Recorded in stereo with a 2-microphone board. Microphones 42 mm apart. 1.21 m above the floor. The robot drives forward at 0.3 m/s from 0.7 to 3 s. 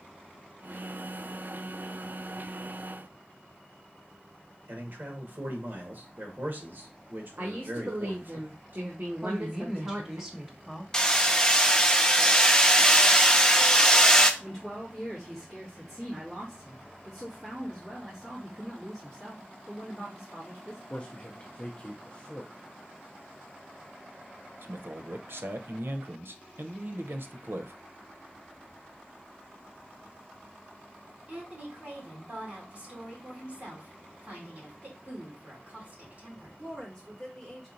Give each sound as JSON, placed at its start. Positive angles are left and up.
{"t": 4.7, "sound": "a man speaking", "side_deg": -50, "distance_m": 1.6}
{"t": 7.4, "sound": "a woman speaking", "side_deg": -50, "distance_m": 1.0}
{"t": 9.2, "sound": "a woman speaking", "side_deg": -5, "distance_m": 1.2}
{"t": 10.9, "sound": "hammering", "side_deg": 20, "distance_m": 0.5}
{"t": 14.4, "sound": "a man speaking", "side_deg": 0, "distance_m": 2.0}
{"t": 20.9, "sound": "a man speaking", "side_deg": 30, "distance_m": 0.6}
{"t": 24.6, "sound": "a man speaking", "side_deg": -70, "distance_m": 0.6}
{"t": 31.3, "sound": "a woman speaking", "side_deg": -30, "distance_m": 3.0}
{"t": 36.6, "sound": "a woman speaking", "side_deg": 15, "distance_m": 2.0}